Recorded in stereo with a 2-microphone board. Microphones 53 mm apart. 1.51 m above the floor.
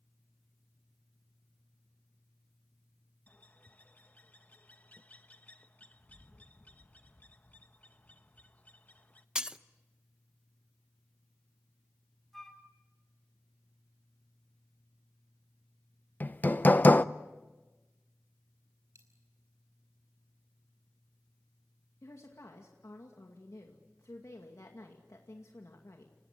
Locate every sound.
3.3 s a bird: 30° left (ahead or behind), 1.0 m
9.3 s breaking glass: 15° right (ahead or behind), 0.7 m
12.3 s a flute: 5° left (ahead or behind), 3 m
16.2 s hammering: 35° left (ahead or behind), 0.6 m
18.9 s a dropped coin: 80° right, 5 m
22.0 s a woman speaking: 90° left, 2.5 m